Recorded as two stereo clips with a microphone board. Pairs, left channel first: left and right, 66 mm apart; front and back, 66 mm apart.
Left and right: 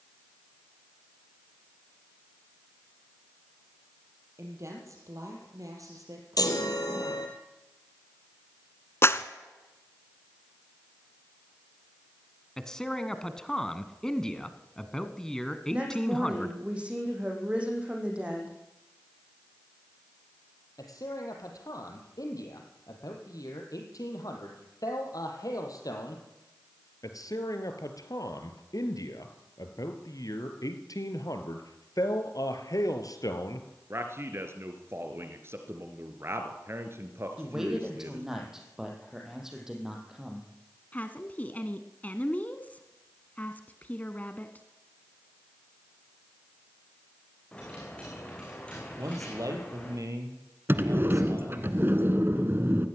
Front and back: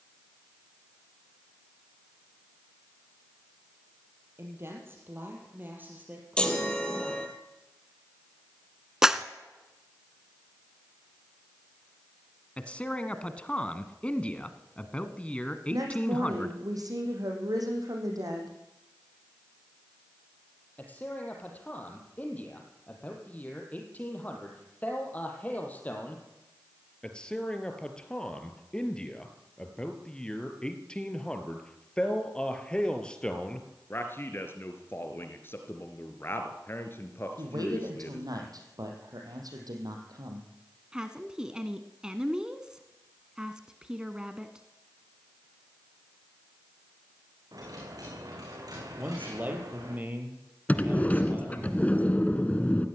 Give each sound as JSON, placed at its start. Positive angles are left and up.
{"t": 4.4, "sound": "a woman speaking", "azimuth_deg": -130, "distance_m": 5.0}
{"t": 6.4, "sound": "a chime", "azimuth_deg": 75, "distance_m": 3.5}
{"t": 9.0, "sound": "a clap", "azimuth_deg": 105, "distance_m": 1.1}
{"t": 12.6, "sound": "a man speaking", "azimuth_deg": 25, "distance_m": 1.6}
{"t": 15.7, "sound": "a woman speaking", "azimuth_deg": -165, "distance_m": 6.5}
{"t": 20.8, "sound": "a man speaking", "azimuth_deg": 65, "distance_m": 5.0}
{"t": 27.0, "sound": "a man speaking", "azimuth_deg": 75, "distance_m": 2.5}
{"t": 33.9, "sound": "a man speaking", "azimuth_deg": -45, "distance_m": 3.0}
{"t": 37.4, "sound": "a man speaking", "azimuth_deg": -175, "distance_m": 5.0}
{"t": 40.9, "sound": "a woman speaking", "azimuth_deg": 115, "distance_m": 1.1}
{"t": 47.5, "sound": "a dropped coin", "azimuth_deg": 165, "distance_m": 5.5}
{"t": 49.0, "sound": "a man speaking", "azimuth_deg": -120, "distance_m": 4.5}
{"t": 50.7, "sound": "a sliding door", "azimuth_deg": -55, "distance_m": 1.7}